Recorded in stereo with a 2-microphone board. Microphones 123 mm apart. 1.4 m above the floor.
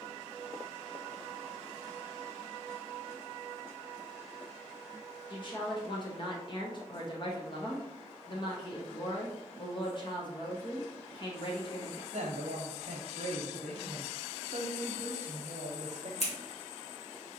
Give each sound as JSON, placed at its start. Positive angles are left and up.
{"t": 5.3, "sound": "a woman speaking", "side_deg": 40, "distance_m": 0.6}
{"t": 12.1, "sound": "a woman speaking", "side_deg": -70, "distance_m": 0.7}
{"t": 16.2, "sound": "scissors", "side_deg": 60, "distance_m": 1.2}